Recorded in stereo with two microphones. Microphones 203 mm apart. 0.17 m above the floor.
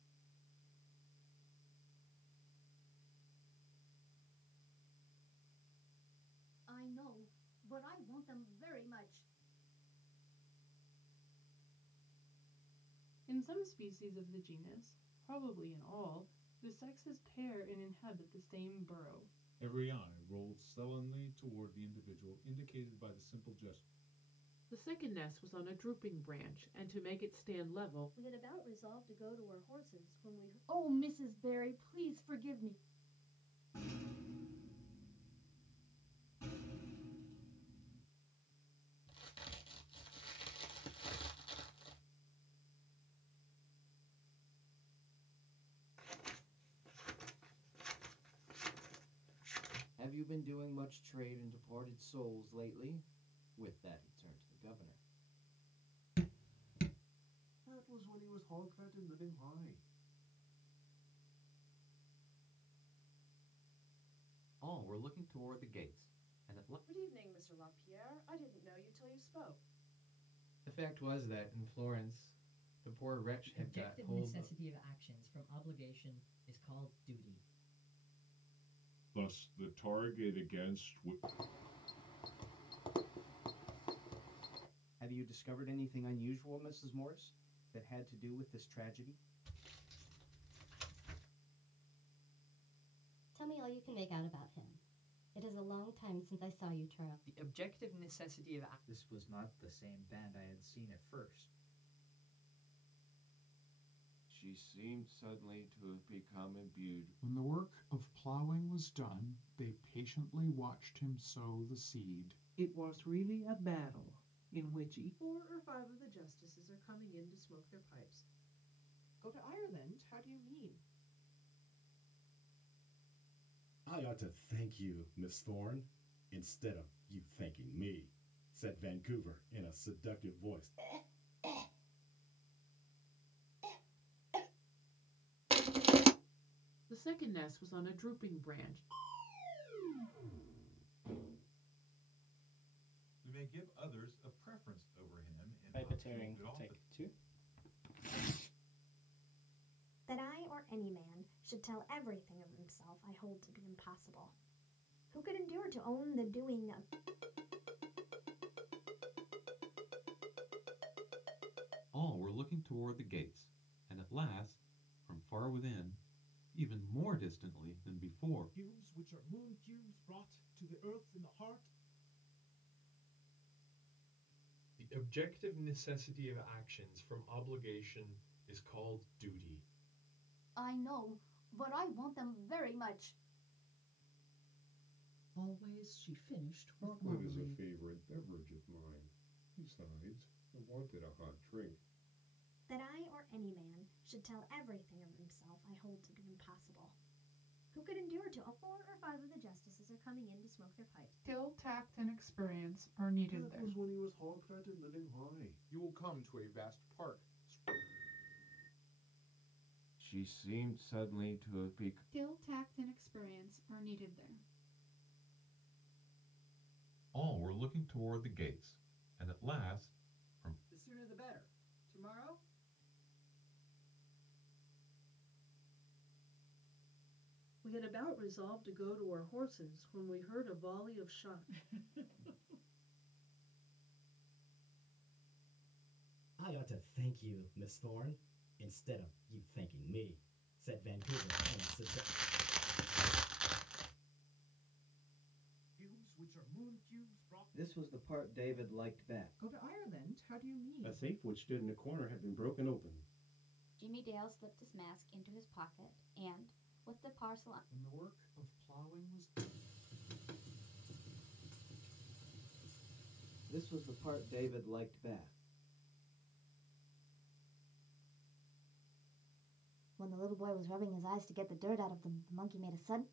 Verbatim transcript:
I know, but I want them very much. In some species of the genus, probably in all, the sexes pair and inhabit the same burrow. Every eye rolled sullenly toward the individual indicated by the simple gesture. The second nest was on a drooping branch, and to make it stand level, we had about resolved to go to our horses when we... Oh, Missus Barry, please forgive me. Have you been doing much trade in departed souls lately? With that, he turned to the governor. That was when he was hog-fat and living high. All were looking toward the gates, and at last... Good evening, Mister LaPierre. I didn't know you till you spoke. The fact was that in Florence, the poor wretch had got hold of... The objective necessity of actions from obligation is called duty. Thus, the target against... Have you discovered anything unusual, Missus Morse, that had to do with this tragedy? Tell me all you can make out about him. It is a long time since I saw you, Charles. The objective necessity of... This was not the same band I had seen at first. She seemed suddenly to have become imbued. When the work of plowing was done, they patiently watched him sow the seed. It was really a battle in which each... Four or five of the justices are coming in to smoke their pipes. Go to Ireland? How do you mean? I ought to thank you, Miss Thorne, instead of you thanking me, said Vancouver in a seductive voice. The second nest was on a drooping branch. We may give others a preference over him in puppeteering. Take two. That I or any man should tell everything of himself I hold to be impossible. Who could endure to own the doing of... All were looking toward the gates, and at last, from far within, even more distantly than before, cubes which are moon cubes brought to the earth in the heart. The objective necessity of actions from obligation is called duty. I know, but I want them very much. Always she finished with Chocolate is a favorite beverage of mine. Besides, I wanted a hot drink. That I or any man should tell everything of himself I hold to be impossible. Who could endure to... Four or five of the justices are coming in to smoke their pipes. Skill, tact, and experience are needed that there. That was when he was hog-fat and living high. You will come to a vast park. She seemed suddenly to have become... Skill, tact, and experience are needed there. All were looking toward the gates, and at last, from... The sooner the better. Tomorrow? We had about resolved to go to our horses when we heard a volley of shots. I ought to thank you, Miss Thorne, instead of you thanking me, said Vancouver. Cubes which are moon cubes brought... This was the part David liked best. Go to Ireland? How do you mean? A safe which stood in a corner had been broken open. Jimmy Dale slipped his mask into his pocket and, with the parcel on... When the work of plowing was done. This was the part David liked best. When the little boy was rubbing his eyes to get the dirt out of them, the monkey made a sudden...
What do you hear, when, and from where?
6.7 s a woman speaking: 10° left (ahead or behind), 2.5 m
13.3 s a woman speaking: 15° left (ahead or behind), 1.3 m
19.6 s a man speaking: 35° right (ahead or behind), 1.7 m
24.7 s a woman speaking: 10° left (ahead or behind), 2 m
28.2 s a woman speaking: 15° left (ahead or behind), 1.0 m
30.7 s a woman speaking: 25° right (ahead or behind), 1.1 m
33.7 s a rattle: 10° left (ahead or behind), 2.5 m
39.1 s a crack: 25° left (ahead or behind), 1.0 m
46.0 s scissors: 5° left (ahead or behind), 0.6 m
50.0 s a man speaking: 30° right (ahead or behind), 1.1 m
56.2 s dripping: 45° left (ahead or behind), 1.6 m
57.7 s a man speaking: 25° right (ahead or behind), 1.4 m
64.6 s a man speaking: 10° left (ahead or behind), 1.2 m
66.9 s a woman speaking: 5° right (ahead or behind), 1.6 m
70.7 s a man speaking: 35° left (ahead or behind), 2 m
73.5 s a man speaking: 45° left (ahead or behind), 2.5 m
79.2 s a man speaking: 45° left (ahead or behind), 1.7 m
81.2 s keys jangling: 25° left (ahead or behind), 0.8 m
85.0 s a man speaking: 15° left (ahead or behind), 1.4 m
89.5 s sawing: centre (ahead or behind), 2 m
93.3 s a woman speaking: 30° left (ahead or behind), 1.4 m
97.3 s a man speaking: centre (ahead or behind), 1.2 m
98.9 s a man speaking: 15° left (ahead or behind), 2.5 m
104.3 s a man speaking: 25° right (ahead or behind), 1.2 m
107.2 s a woman speaking: 25° left (ahead or behind), 1.3 m
112.6 s a woman speaking: 10° right (ahead or behind), 1.5 m
115.2 s a woman speaking: 15° left (ahead or behind), 2 m
119.2 s a woman speaking: 30° left (ahead or behind), 1.6 m
123.9 s a man speaking: 45° left (ahead or behind), 1.9 m
130.8 s a cough: 15° right (ahead or behind), 1.0 m
135.5 s crushing: 30° right (ahead or behind), 0.6 m
136.9 s a woman speaking: 20° left (ahead or behind), 2.0 m
138.9 s crushing: 5° right (ahead or behind), 1.8 m
143.2 s a man speaking: 25° left (ahead or behind), 2.5 m
145.7 s tearing paper: 40° left (ahead or behind), 0.7 m
150.1 s a woman speaking: 10° left (ahead or behind), 1.1 m
156.9 s a ringtone: 30° right (ahead or behind), 1.1 m
161.9 s a man speaking: 35° left (ahead or behind), 1.3 m
168.6 s a man speaking: 40° left (ahead or behind), 1.7 m
174.8 s a man speaking: 45° right (ahead or behind), 1.8 m
180.6 s a woman speaking: 15° left (ahead or behind), 1.1 m
185.3 s a woman speaking: 50° left (ahead or behind), 2 m
186.8 s a man speaking: 40° right (ahead or behind), 1.4 m
192.7 s a woman speaking: 5° right (ahead or behind), 2.5 m
198.6 s a woman speaking: 10° right (ahead or behind), 1.6 m
201.2 s a woman speaking: 15° right (ahead or behind), 1.8 m
203.3 s a man speaking: 45° right (ahead or behind), 1.8 m
205.7 s a man speaking: 20° left (ahead or behind), 1.2 m
207.7 s a piano: 30° left (ahead or behind), 0.7 m
210.0 s a man speaking: 10° left (ahead or behind), 1.2 m
212.1 s a woman speaking: 30° right (ahead or behind), 1.8 m
217.1 s a man speaking: 5° left (ahead or behind), 2.5 m
220.7 s a woman speaking: 10° left (ahead or behind), 2.5 m
227.6 s a woman speaking: 5° left (ahead or behind), 2 m
231.5 s a giggle: 40° right (ahead or behind), 1.4 m
236.4 s a man speaking: 40° left (ahead or behind), 2.5 m
241.0 s a crack: 5° right (ahead or behind), 0.5 m
245.8 s a man speaking: 10° left (ahead or behind), 2.5 m
247.5 s a man speaking: 35° right (ahead or behind), 1.6 m
249.4 s a woman speaking: 45° right (ahead or behind), 2.5 m
250.8 s a man speaking: 35° left (ahead or behind), 1.9 m
253.8 s a woman speaking: 25° left (ahead or behind), 1.0 m
257.7 s a woman speaking: 30° left (ahead or behind), 2 m
259.4 s a running tap: 10° left (ahead or behind), 2 m
263.5 s a man speaking: 25° right (ahead or behind), 1.7 m
270.0 s a woman speaking: 20° right (ahead or behind), 1.0 m